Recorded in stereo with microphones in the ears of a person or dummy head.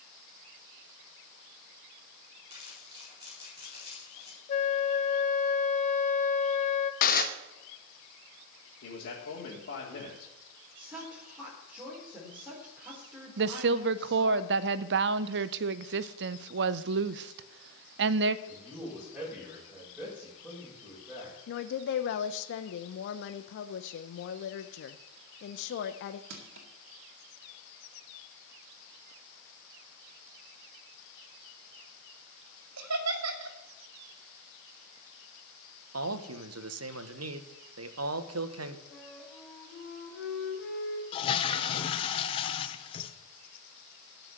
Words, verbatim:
Such hot joys and such custards. The silver cord that had bound her to existence was loosed, and there the mule was heavier, and Betsy clinging to his back. Nor did they relish spending more money publishing more literature. In short, at it. All humans are the same underneath. They all kill Ken.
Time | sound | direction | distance
2.5 | crumpling | 25° right (ahead or behind) | 6.5 m
4.5 | a flute | 40° left (ahead or behind) | 0.7 m
7.0 | dishes clattering | 50° left (ahead or behind) | 0.9 m
8.8 | a man speaking | 55° left (ahead or behind) | 3 m
10.8 | a woman speaking | 10° right (ahead or behind) | 3.5 m
13.4 | a woman speaking | 60° right (ahead or behind) | 0.6 m
18.5 | a man speaking | 5° right (ahead or behind) | 7 m
21.5 | a woman speaking | 65° left (ahead or behind) | 0.7 m
26.3 | crushing | 70° right (ahead or behind) | 2.0 m
32.8 | laughter | 85° right | 2.5 m
35.9 | a man speaking | 75° right (ahead or behind) | 1.1 m
38.9 | a flute | 5° left (ahead or behind) | 5 m
41.1 | a toilet flushing | 30° left (ahead or behind) | 1.1 m